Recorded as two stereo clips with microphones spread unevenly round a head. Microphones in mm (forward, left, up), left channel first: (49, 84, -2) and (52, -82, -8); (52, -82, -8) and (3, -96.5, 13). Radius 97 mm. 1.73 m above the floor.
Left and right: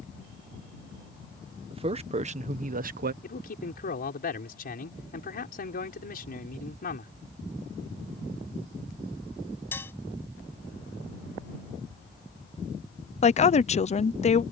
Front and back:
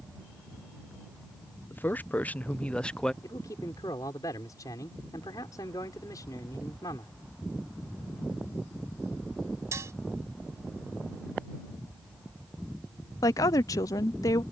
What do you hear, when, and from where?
1.7 s a man speaking: 30° right; by 3.1 s 60° right
3.2 s a man speaking: 65° left
9.7 s dishes clattering: 170° left
13.2 s a woman speaking: 45° left